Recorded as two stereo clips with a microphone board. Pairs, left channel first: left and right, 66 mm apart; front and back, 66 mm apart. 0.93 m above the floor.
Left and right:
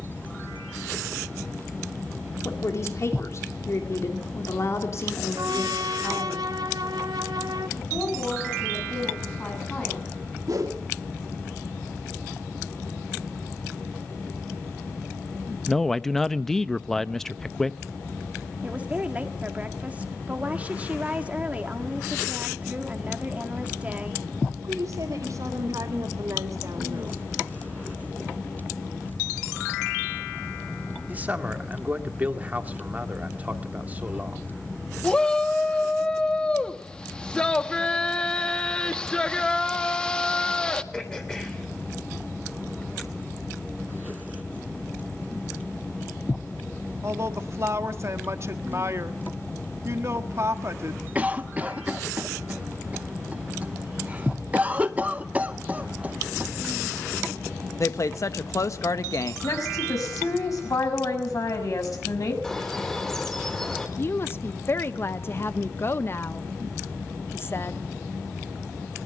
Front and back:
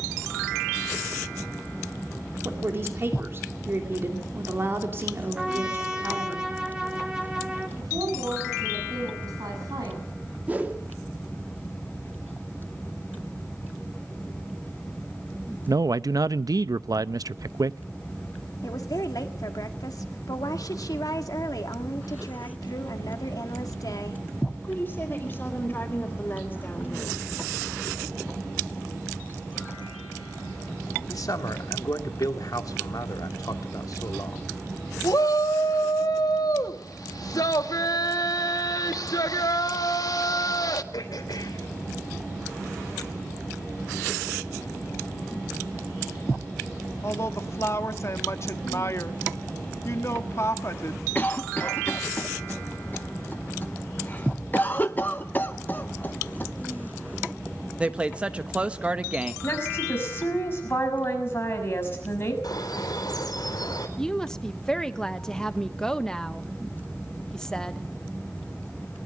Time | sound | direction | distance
2.5 | a woman speaking | 130° left | 3 m
5.4 | a trumpet | 100° right | 2 m
7.8 | a woman speaking | 160° left | 9 m
10.5 | a whoosh | 115° right | 2 m
15.7 | a man speaking | 170° left | 0.5 m
18.6 | a woman speaking | 25° right | 1.9 m
24.6 | a woman speaking | 65° right | 3.5 m
31.1 | a man speaking | 25° right | 2.0 m
35.0 | a shout | 15° left | 1.7 m
40.9 | throat clearing | 10° left | 3 m
47.0 | a woman speaking | 45° right | 1.5 m
51.1 | a cough | 40° right | 0.6 m
57.8 | a woman speaking | 110° left | 0.9 m
59.4 | a woman speaking | 55° left | 6.5 m
62.4 | a bird | 10° left | 4 m
64.0 | a woman speaking | 75° left | 1.1 m